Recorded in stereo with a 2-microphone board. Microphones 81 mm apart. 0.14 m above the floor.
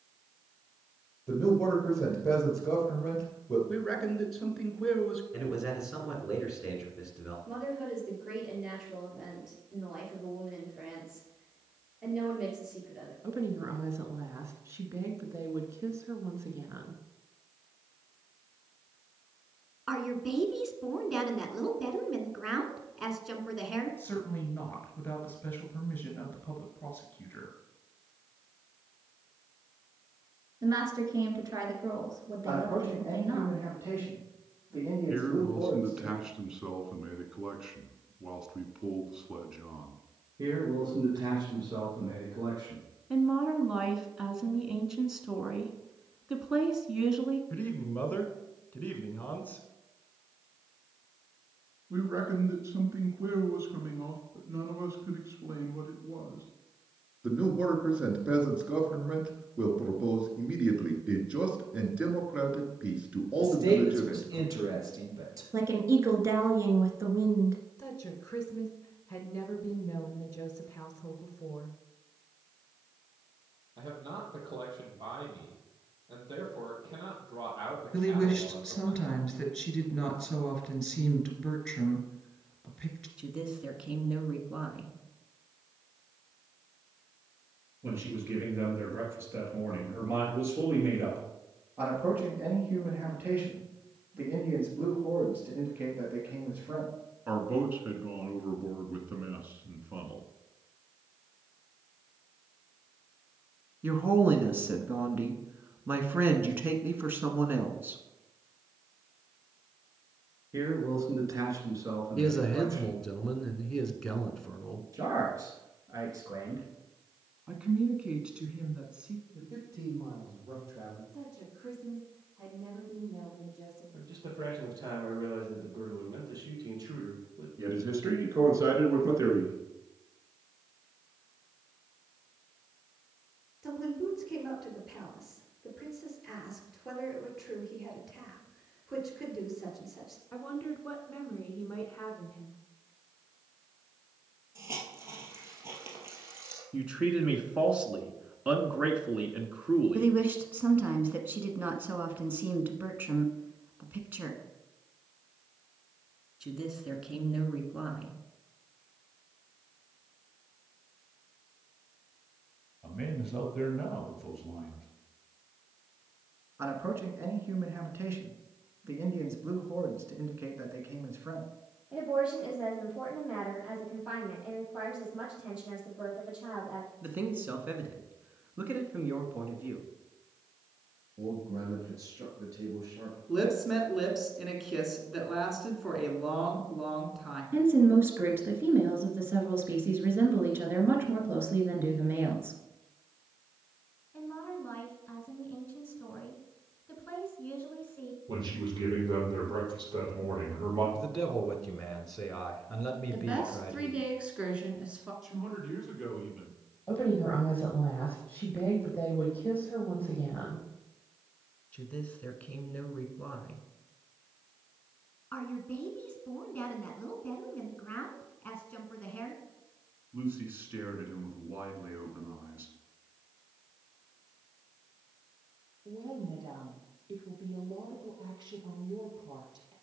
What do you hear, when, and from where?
1.3 s a man speaking: 10° left (ahead or behind), 2.5 m
3.7 s a man speaking: centre (ahead or behind), 1.6 m
5.3 s a man speaking: 10° right (ahead or behind), 1.8 m
7.5 s a woman speaking: 5° right (ahead or behind), 3 m
13.2 s a woman speaking: 35° right (ahead or behind), 1.3 m
19.9 s a woman speaking: 5° right (ahead or behind), 1.3 m
24.0 s a woman speaking: 25° left (ahead or behind), 1.6 m
30.6 s a woman speaking: 50° right (ahead or behind), 2 m
32.5 s a man speaking: 30° right (ahead or behind), 3.5 m
35.1 s a man speaking: 10° right (ahead or behind), 1.1 m
40.4 s a man speaking: 55° right (ahead or behind), 2.5 m
43.1 s a woman speaking: 5° right (ahead or behind), 1.2 m
47.5 s a man speaking: 20° left (ahead or behind), 1.1 m
51.9 s a man speaking: 35° right (ahead or behind), 1.7 m
57.2 s a man speaking: 15° right (ahead or behind), 1.7 m
63.4 s a man speaking: 50° right (ahead or behind), 3 m
65.5 s a woman speaking: 40° right (ahead or behind), 1.6 m
67.8 s a woman speaking: 25° left (ahead or behind), 1.1 m
73.8 s a man speaking: 65° right (ahead or behind), 3.5 m
77.9 s a woman speaking: 10° left (ahead or behind), 1.8 m
83.2 s a woman speaking: 10° right (ahead or behind), 1.1 m
87.8 s a man speaking: 35° right (ahead or behind), 3 m
91.8 s a man speaking: 25° right (ahead or behind), 3 m
97.3 s a man speaking: 25° right (ahead or behind), 1.3 m
103.8 s a woman speaking: 25° right (ahead or behind), 1.2 m
110.5 s a man speaking: 45° right (ahead or behind), 2 m
112.2 s a man speaking: 5° left (ahead or behind), 1.2 m
114.9 s a man speaking: 45° right (ahead or behind), 1.9 m
117.5 s a woman speaking: 15° right (ahead or behind), 1.0 m
119.3 s a man speaking: 35° right (ahead or behind), 4 m
121.1 s a woman speaking: 15° right (ahead or behind), 4.5 m
123.9 s a man speaking: 50° right (ahead or behind), 3 m
127.6 s a man speaking: 45° right (ahead or behind), 2 m
133.6 s a woman speaking: 5° right (ahead or behind), 3 m
140.3 s a woman speaking: 20° left (ahead or behind), 1.2 m
144.6 s a hiss: 35° right (ahead or behind), 2 m
146.7 s a man speaking: 15° right (ahead or behind), 1.1 m
149.9 s a woman speaking: 25° right (ahead or behind), 1.1 m
156.4 s a woman speaking: 10° right (ahead or behind), 1.4 m
162.8 s a man speaking: 5° right (ahead or behind), 2.5 m
166.6 s a man speaking: 35° right (ahead or behind), 1.3 m
171.9 s a woman speaking: 15° right (ahead or behind), 3.5 m
177.0 s a man speaking: 25° right (ahead or behind), 1.1 m
181.2 s a man speaking: 45° right (ahead or behind), 3 m
183.3 s a woman speaking: centre (ahead or behind), 1.5 m
187.5 s a woman speaking: 30° right (ahead or behind), 1.9 m
194.1 s a woman speaking: 20° left (ahead or behind), 1.6 m
198.3 s a man speaking: 70° right (ahead or behind), 4 m
200.9 s a man speaking: 10° left (ahead or behind), 1.2 m
203.1 s a woman speaking: 15° right (ahead or behind), 1.5 m
205.2 s a man speaking: 5° right (ahead or behind), 3 m
206.9 s a woman speaking: 15° left (ahead or behind), 4.5 m
211.7 s a woman speaking: 20° left (ahead or behind), 1.1 m
215.3 s a woman speaking: 20° left (ahead or behind), 1.7 m
220.1 s a man speaking: 30° right (ahead or behind), 1.6 m
225.8 s a woman speaking: 65° right (ahead or behind), 3 m